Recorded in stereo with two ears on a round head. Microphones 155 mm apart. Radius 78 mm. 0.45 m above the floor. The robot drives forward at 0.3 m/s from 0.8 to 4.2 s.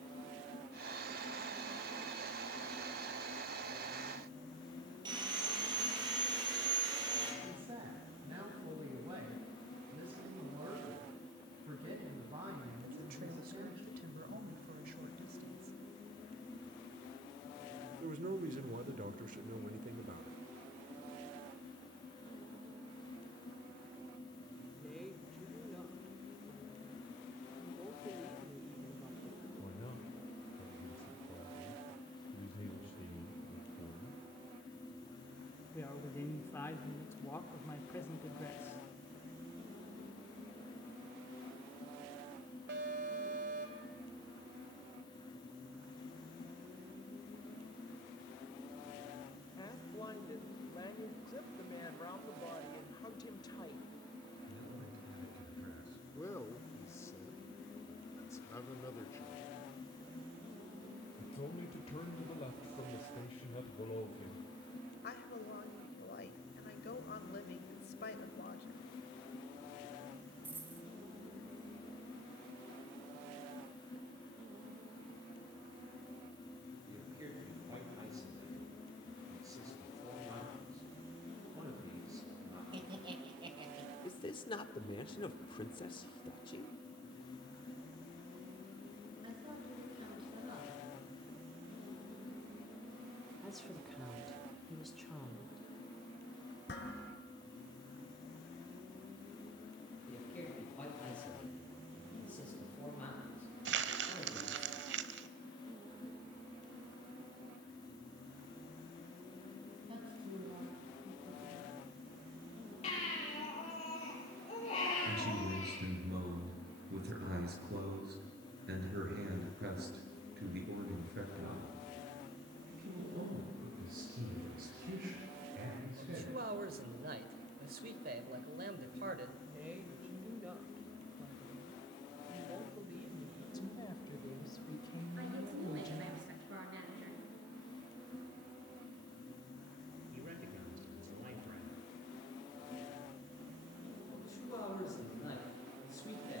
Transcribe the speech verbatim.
There was no reason why the doctor should know anything about it. Why not? These needles seem important. We are within five minutes' walk of my present address. Blinded, Lanyon gripped the man round the body and hugged him tight. Well, he said, let's have another chat. It's only to turn to the left from the station at Wolovia. I have a long life, and I go on living in spite of logic. You appear to be quite isolated. One of these, not Is this not the mansion of Princess Hitachi? As for the Count, he was charmed. He appeared to be quite isolated. He consists of four mountains. One of these. With her eyes closed and her hand pressed to the organ fecula. Two hours in the night, my sweet babe, like a lamb departed. Nay, you knew not. You won't believe me. After this, we came. I need to know my respect for our manager. He recognized him as a life friend. Two hours in the night, my sweet babe.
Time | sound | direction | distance
5.0 | sawing | 25° right (ahead or behind) | 4 m
7.4 | a woman speaking | 30° right (ahead or behind) | 3 m
12.8 | a woman speaking | 55° right (ahead or behind) | 2.0 m
18.0 | a man speaking | 50° right (ahead or behind) | 1.2 m
24.8 | a woman speaking | centre (ahead or behind) | 1.1 m
29.6 | a man speaking | 35° left (ahead or behind) | 1.4 m
35.7 | a woman speaking | 15° left (ahead or behind) | 1.4 m
42.7 | an alarm | 65° right (ahead or behind) | 2.5 m
49.6 | a woman speaking | 25° left (ahead or behind) | 1.4 m
54.5 | a man speaking | 75° right (ahead or behind) | 6 m
56.1 | a man speaking | 15° left (ahead or behind) | 0.8 m
61.2 | a man speaking | 35° left (ahead or behind) | 1.5 m
65.0 | a woman speaking | 60° left (ahead or behind) | 1.8 m
70.4 | a dropped coin | 10° right (ahead or behind) | 2 m
76.9 | a man speaking | 20° right (ahead or behind) | 6.5 m
82.7 | laughter | 30° right (ahead or behind) | 2 m
84.0 | a man speaking | 30° left (ahead or behind) | 1.2 m
89.2 | a woman speaking | 25° right (ahead or behind) | 6.5 m
93.4 | a woman speaking | centre (ahead or behind) | 0.9 m
96.7 | dishes clattering | 65° left (ahead or behind) | 5 m
100.1 | a man speaking | 5° left (ahead or behind) | 9.5 m
103.7 | crumpling | 75° right (ahead or behind) | 1.0 m
109.9 | a woman speaking | 30° right (ahead or behind) | 3.5 m
112.8 | a baby crying | 35° left (ahead or behind) | 7.5 m
115.0 | a man speaking | 60° right (ahead or behind) | 7 m
121.4 | a man speaking | 55° right (ahead or behind) | 8 m
126.0 | a man speaking | 55° right (ahead or behind) | 1.8 m
129.5 | a woman speaking | 10° right (ahead or behind) | 2.0 m
133.5 | a woman speaking | 25° left (ahead or behind) | 2.5 m
135.2 | a woman speaking | 75° right (ahead or behind) | 7.5 m
140.1 | a man speaking | 55° right (ahead or behind) | 6.5 m
144.1 | a man speaking | 20° left (ahead or behind) | 8 m